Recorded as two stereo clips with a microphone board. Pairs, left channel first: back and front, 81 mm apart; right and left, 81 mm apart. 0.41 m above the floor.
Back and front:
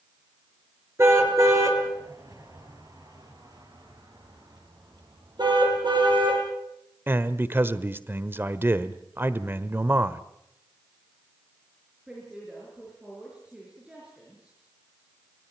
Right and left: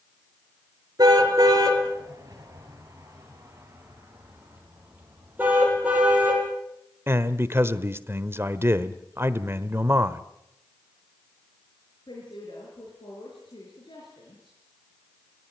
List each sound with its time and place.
1.0 s a car horn: 55° left, 4 m; by 6.4 s 20° left, 7.5 m
7.1 s a man speaking: 50° left, 1.1 m
12.1 s a woman speaking: 80° right, 6 m